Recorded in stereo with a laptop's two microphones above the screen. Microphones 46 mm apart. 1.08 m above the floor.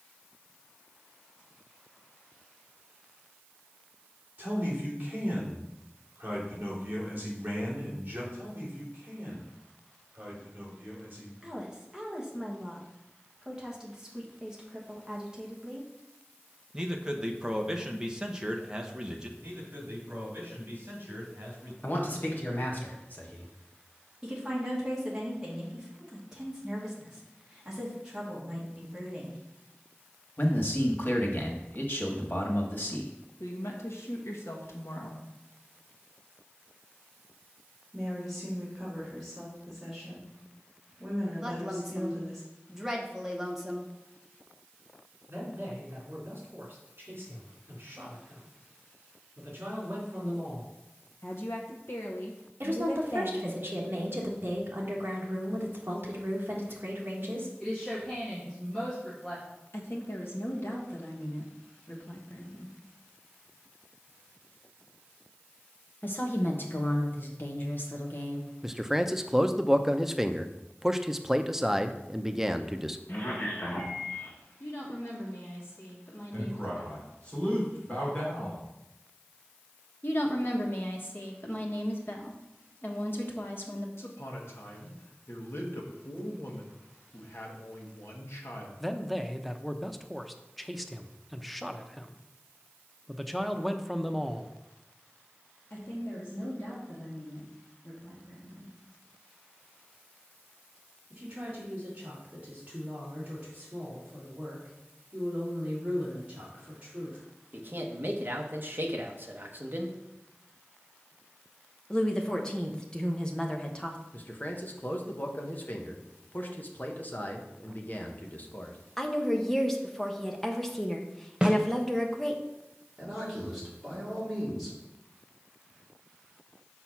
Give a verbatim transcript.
Tell me if you can, cried Pinocchio as he ran and jumped. Tell me if you can, cried Pinocchio as he... Alice, Alice, my love, protested the sweet-faced cripple agitatedly. Neither could the prohibition be censured as religious. Neither could the prohibition be censured as religious. I want to speak to your master, said he. He could find no trace of anything, yet he felt intense nervousness, as if trouble might be brooding. When the scene cleared again, it showed the bottom of the sea. So you meant to shoot yourself tomorrow. Mary soon recovered her self-possession. Women are better skilled in this. Dreadfully lonesome. That day, that were best horse chased him and shot at him. But the child went from them all. Had you acted fairly? It was not the first visit she had made to the big underground room with its vaulted roof and its great ranges. It is Chopin in his most reflective. I think there is no doubt that I mean it, replied Brandon. I saw he meant to go on with his dangerous little game. Mister Francis closed the book on his finger, pushed his plate aside, and began to dis... You don't remember me, I see, but my name... And cry. Salute, bow down. You don't remember me, I see, but my name is Belle, and once or twice when the... Once upon a time, there lived a poor woman who had only one child. Then they that were best horsed chased him and shot at him. But the child went from them all. I think there is no doubt that I mean it, replied Brandon. If you try to use a chalk that is too large or too small for the work, you will only ruin the chalk for truth. If you can't make it out, then shake it out, said Oxenden. Louis the Fourteenth, to whom his mother had taught. Mister Francis closed the book on his finger, pushed his plate aside, and began to discourse. I knew her years before he had ever seen her, and have loved her a great... An oculist, by all means.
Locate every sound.
4.4 s a man speaking: 35° right (ahead or behind), 3.5 m
8.3 s a man speaking: 35° right (ahead or behind), 3.5 m
11.4 s a woman speaking: 15° right (ahead or behind), 1.3 m
16.7 s a man speaking: 15° right (ahead or behind), 0.8 m
19.4 s a man speaking: 50° right (ahead or behind), 3 m
21.8 s a man speaking: 40° left (ahead or behind), 1.5 m
24.2 s a woman speaking: 15° right (ahead or behind), 1.8 m
30.4 s a man speaking: 45° left (ahead or behind), 1.5 m
33.4 s a woman speaking: 75° left (ahead or behind), 1.2 m
37.9 s a woman speaking: 5° right (ahead or behind), 2 m
41.4 s a woman speaking: 10° right (ahead or behind), 1.0 m
45.3 s a man speaking: 55° right (ahead or behind), 3 m
51.2 s a woman speaking: 60° left (ahead or behind), 0.9 m
52.6 s a woman speaking: 50° right (ahead or behind), 1.4 m
57.6 s a woman speaking: 10° left (ahead or behind), 1.9 m
59.7 s a woman speaking: 65° left (ahead or behind), 1.5 m
66.0 s a woman speaking: 50° left (ahead or behind), 1.1 m
68.6 s a man speaking: 10° right (ahead or behind), 0.6 m
73.1 s a man speaking: 60° left (ahead or behind), 1.3 m
74.6 s a woman speaking: 65° left (ahead or behind), 2 m
76.3 s a man speaking: 30° left (ahead or behind), 2.5 m
80.0 s a woman speaking: 55° left (ahead or behind), 1.3 m
84.0 s a man speaking: 65° left (ahead or behind), 1.6 m
88.8 s a man speaking: centre (ahead or behind), 0.7 m
95.7 s a woman speaking: 60° left (ahead or behind), 1.7 m
101.1 s a woman speaking: 30° right (ahead or behind), 3 m
107.5 s a man speaking: 45° right (ahead or behind), 0.9 m
111.9 s a woman speaking: 20° left (ahead or behind), 0.8 m
114.1 s a man speaking: 40° left (ahead or behind), 0.8 m
119.0 s a woman speaking: 5° left (ahead or behind), 0.7 m
121.4 s a snare drum: 20° right (ahead or behind), 1.0 m
123.0 s a man speaking: 5° right (ahead or behind), 2.5 m